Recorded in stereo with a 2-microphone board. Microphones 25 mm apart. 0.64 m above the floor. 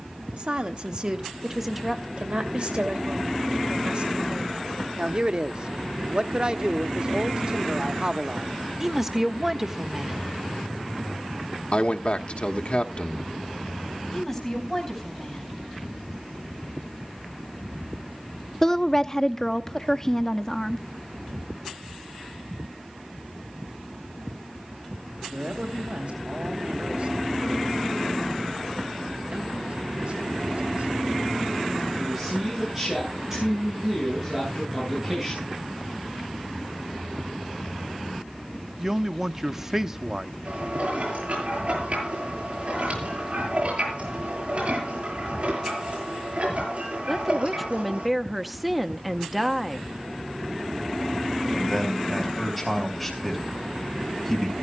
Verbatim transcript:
Silence ensued, which was interrupted. Cannot be still at home. I must be home. Now here it is. What could I do with this old timber I hobble on? He must be a wonderful man. I went back to tell the captain. He must be a wonderful man. The little red-headed girl put her hand on his arm. Wherever he went, all the receive a check two years after publication. You only want your face wide. Let the witch woman bear her sin and die. And then, at her childish pity, he began.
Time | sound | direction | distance
0.3 | a woman speaking | 55° right (ahead or behind) | 1.4 m
2.2 | a woman speaking | 55° right (ahead or behind) | 3 m
5.0 | a man speaking | 40° right (ahead or behind) | 0.7 m
8.8 | a woman speaking | 20° right (ahead or behind) | 1.4 m
11.7 | a man speaking | 50° left (ahead or behind) | 1.2 m
14.1 | a woman speaking | 5° left (ahead or behind) | 5 m
18.6 | a woman speaking | 20° left (ahead or behind) | 0.5 m
25.3 | a man speaking | 55° right (ahead or behind) | 3 m
32.0 | a man speaking | 20° right (ahead or behind) | 10 m
38.8 | a man speaking | 20° right (ahead or behind) | 0.5 m
40.5 | dishes clattering | 65° right (ahead or behind) | 7.5 m
47.1 | a woman speaking | 5° right (ahead or behind) | 0.7 m
51.5 | a man speaking | centre (ahead or behind) | 4.5 m